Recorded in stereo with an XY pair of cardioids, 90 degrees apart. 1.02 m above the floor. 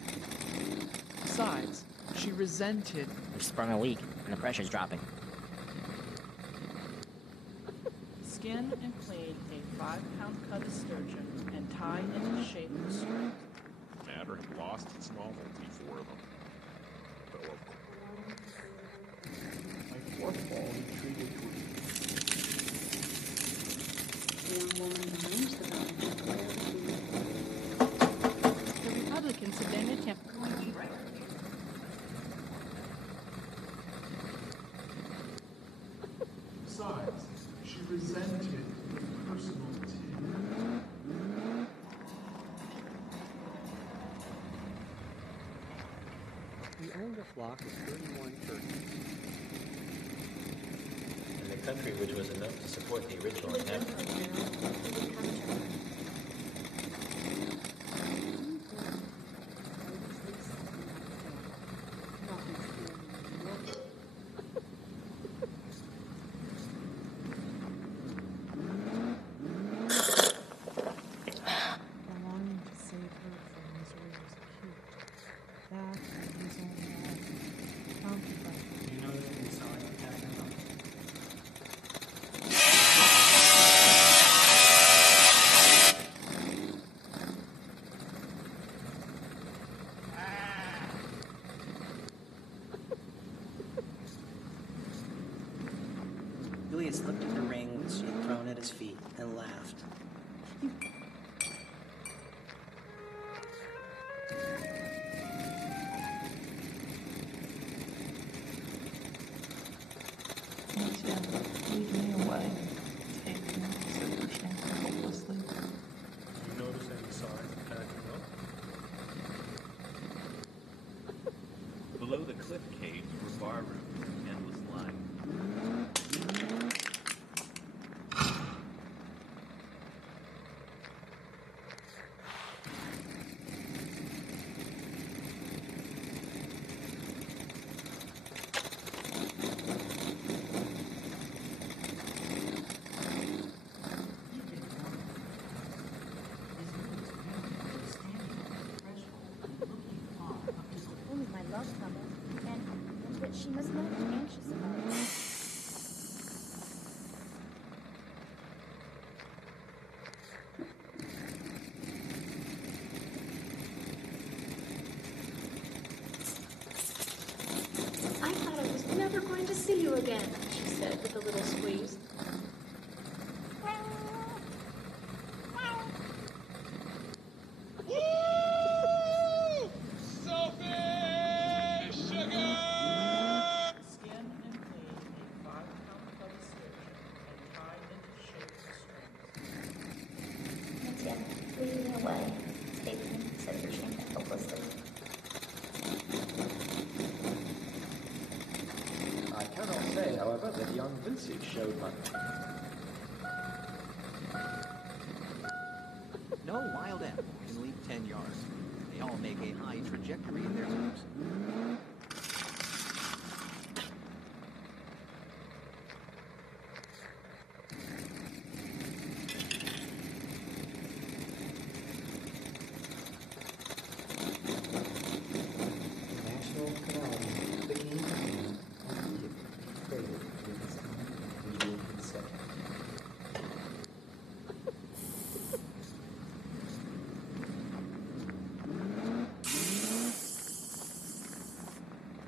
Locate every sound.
1.2 s a woman speaking: 45° left, 0.9 m
3.3 s a man speaking: straight ahead, 0.6 m
8.2 s a woman speaking: 65° left, 1.6 m
14.0 s a man speaking: 45° right, 0.9 m
17.9 s a woman speaking: 65° left, 3.5 m
19.9 s a man speaking: 65° right, 1.4 m
21.8 s a crack: 50° right, 1.1 m
24.5 s a woman speaking: 70° left, 2.5 m
27.3 s dripping: 50° left, 0.5 m
28.8 s a woman speaking: 65° right, 0.8 m
30.2 s a man speaking: 65° left, 7.5 m
36.6 s a woman speaking: 25° right, 9.5 m
41.8 s hammering: 40° left, 7 m
43.7 s footsteps: 25° right, 9.5 m
46.8 s a man speaking: 20° right, 0.6 m
51.4 s a man speaking: 40° left, 4.5 m
53.4 s a woman speaking: 35° right, 4.5 m
58.3 s a woman speaking: 20° left, 2 m
63.7 s a cowbell: 20° left, 5 m
69.9 s a gasp: 25° right, 0.8 m
72.1 s a woman speaking: 60° right, 0.8 m
78.8 s a man speaking: 5° right, 8 m
82.5 s hammering: 55° left, 1.0 m
90.1 s a cat meowing: 45° right, 3 m
96.7 s a man speaking: 20° right, 3 m
100.8 s a clink: 55° left, 9 m
102.8 s a flute: 50° left, 2 m
110.8 s a woman speaking: 20° right, 5 m
116.3 s a man speaking: 35° left, 4 m
122.0 s a man speaking: 30° right, 1.7 m
126.0 s crushing: 25° left, 1.0 m
128.1 s a door slam: 50° right, 3.5 m
132.2 s footsteps: 60° left, 7 m
138.4 s tape being pulled: 15° right, 1.0 m
144.3 s a man speaking: 50° left, 8.5 m
151.1 s a woman speaking: 5° right, 1.5 m
154.9 s a hiss: 30° left, 9 m
160.6 s tapping: 15° left, 2.5 m
166.2 s keys jangling: 10° left, 0.9 m
168.2 s a woman speaking: 10° left, 4.5 m
173.6 s a cat meowing: 45° left, 1.0 m
177.9 s a shout: 50° right, 0.9 m
183.8 s a woman speaking: 65° left, 5 m
190.8 s a woman speaking: 35° left, 6.5 m
199.3 s a man speaking: 20° right, 3 m
202.0 s a chime: 10° right, 2 m
206.4 s a man speaking: 45° right, 0.8 m
212.1 s crumpling: 35° right, 1.6 m
213.8 s a gunshot: 65° right, 0.8 m
219.3 s a dropped coin: 20° right, 2.5 m
226.1 s a man speaking: 35° left, 4.5 m
231.6 s a microwave: 15° left, 1.3 m
233.3 s tapping: 45° right, 4.5 m
234.9 s a hiss: 50° left, 6.5 m
239.4 s a hiss: 45° right, 1.5 m